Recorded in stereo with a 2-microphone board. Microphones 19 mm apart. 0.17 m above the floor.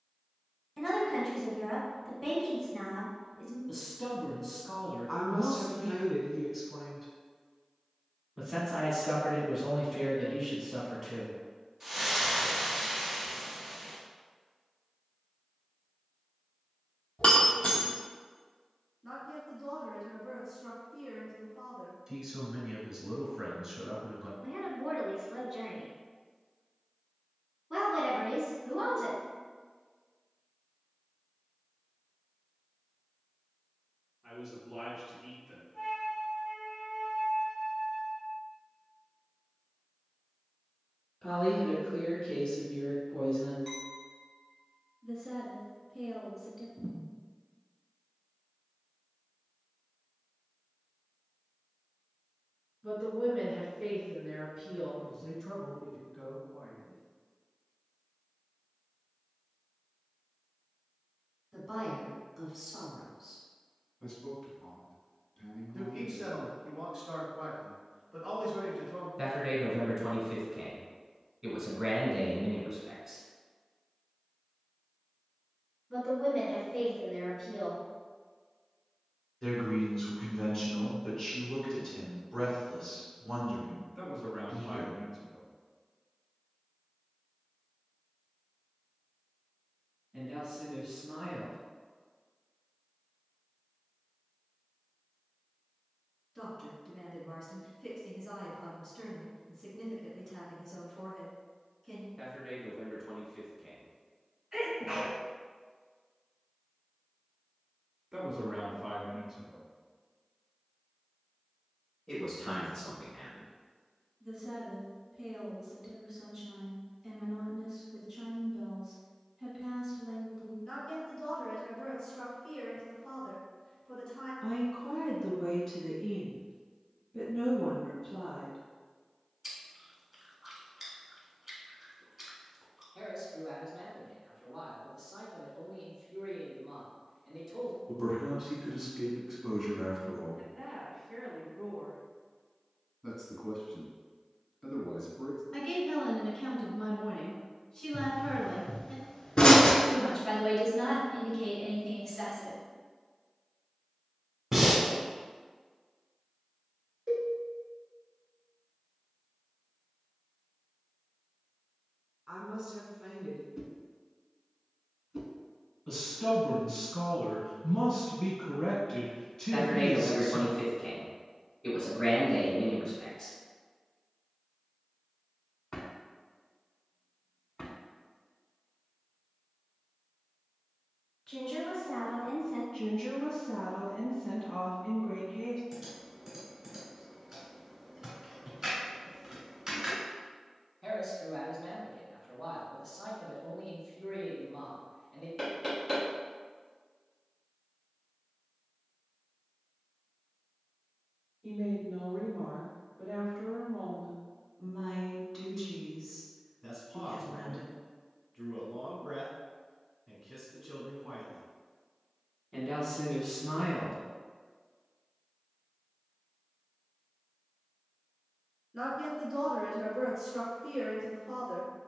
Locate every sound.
0.8 s a woman speaking: 15° left (ahead or behind), 1.1 m
3.7 s a man speaking: centre (ahead or behind), 1.2 m
5.1 s a woman speaking: 10° right (ahead or behind), 1.5 m
8.4 s a man speaking: 20° right (ahead or behind), 1.5 m
11.8 s a splash: 15° right (ahead or behind), 1.8 m
17.2 s breaking glass: 70° left (ahead or behind), 0.7 m
19.0 s a woman speaking: 5° left (ahead or behind), 1.4 m
22.1 s a man speaking: 35° right (ahead or behind), 1.3 m
24.4 s a woman speaking: 5° right (ahead or behind), 1.1 m
27.7 s a woman speaking: 10° right (ahead or behind), 1.5 m
34.2 s a man speaking: 15° right (ahead or behind), 1.9 m
35.7 s a flute: 30° left (ahead or behind), 1.7 m
41.2 s a woman speaking: 50° left (ahead or behind), 1.5 m
43.7 s a clink: 20° left (ahead or behind), 1.2 m
45.0 s a woman speaking: 10° right (ahead or behind), 1.8 m
46.8 s a thud: 65° right (ahead or behind), 0.6 m
52.8 s a woman speaking: 35° right (ahead or behind), 1.4 m
55.0 s a man speaking: 25° left (ahead or behind), 1.1 m
61.5 s a woman speaking: 20° right (ahead or behind), 1.2 m
64.0 s a man speaking: 35° left (ahead or behind), 1.5 m
65.7 s a man speaking: 25° right (ahead or behind), 1.7 m
69.2 s a man speaking: 30° right (ahead or behind), 1.3 m
75.9 s a woman speaking: 10° left (ahead or behind), 1.9 m
79.4 s a man speaking: 30° left (ahead or behind), 1.8 m
84.0 s a man speaking: centre (ahead or behind), 1.4 m
90.1 s a woman speaking: 40° right (ahead or behind), 1.9 m
96.3 s a woman speaking: 15° left (ahead or behind), 1.5 m
102.2 s a man speaking: 10° left (ahead or behind), 1.0 m
104.5 s a sneeze: 35° right (ahead or behind), 1.4 m
108.1 s a man speaking: 20° right (ahead or behind), 1.0 m
112.1 s a man speaking: 25° left (ahead or behind), 1.4 m
114.2 s a woman speaking: 25° right (ahead or behind), 1.5 m
120.6 s a woman speaking: 45° left (ahead or behind), 1.9 m
124.4 s a woman speaking: 30° left (ahead or behind), 1.7 m
129.4 s chewing: 15° right (ahead or behind), 1.0 m
132.9 s a man speaking: 5° right (ahead or behind), 1.5 m
137.9 s a man speaking: 10° right (ahead or behind), 1.2 m
140.4 s a woman speaking: 25° right (ahead or behind), 1.1 m
143.0 s a man speaking: 10° left (ahead or behind), 1.1 m
145.5 s a woman speaking: 40° left (ahead or behind), 1.4 m
147.9 s a pop: 65° left (ahead or behind), 0.6 m
149.8 s a woman speaking: 15° left (ahead or behind), 1.8 m
154.5 s breathing: 20° right (ahead or behind), 1.1 m
157.1 s a cowbell: 25° right (ahead or behind), 1.9 m
162.3 s a woman speaking: 35° right (ahead or behind), 1.6 m
163.6 s a whoosh: 25° right (ahead or behind), 0.6 m
165.9 s a man speaking: 30° left (ahead or behind), 1.3 m
169.5 s a man speaking: 30° left (ahead or behind), 1.7 m
175.7 s a drawer: 45° left (ahead or behind), 0.5 m
181.3 s a woman speaking: 35° left (ahead or behind), 2.0 m
182.7 s a woman speaking: 25° left (ahead or behind), 1.6 m
185.7 s typing on a keyboard: 30° right (ahead or behind), 1.5 m
190.8 s a man speaking: 5° left (ahead or behind), 1.2 m
195.4 s knocking: 5° left (ahead or behind), 1.9 m
201.4 s a woman speaking: 25° right (ahead or behind), 1.1 m
204.6 s a woman speaking: 5° left (ahead or behind), 1.4 m
206.6 s a man speaking: 5° right (ahead or behind), 1.4 m
212.5 s a woman speaking: 20° left (ahead or behind), 1.1 m
218.7 s a woman speaking: 20° right (ahead or behind), 1.7 m